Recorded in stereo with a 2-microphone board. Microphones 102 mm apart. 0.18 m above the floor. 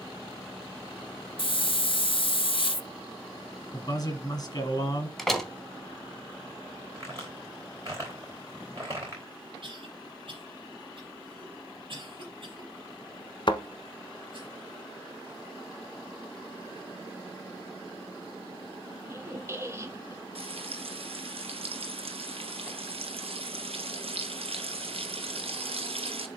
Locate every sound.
1.4 s a hiss: 55° left (ahead or behind), 0.5 m
3.7 s a man speaking: 40° left (ahead or behind), 1.5 m
5.2 s a door slam: 5° left (ahead or behind), 1.1 m
7.0 s a crack: 30° right (ahead or behind), 3.5 m
9.6 s a cough: 55° right (ahead or behind), 1.9 m
13.5 s a thud: 55° left (ahead or behind), 0.8 m
19.1 s a squeak: 25° right (ahead or behind), 0.5 m
20.4 s frying: 70° right (ahead or behind), 0.9 m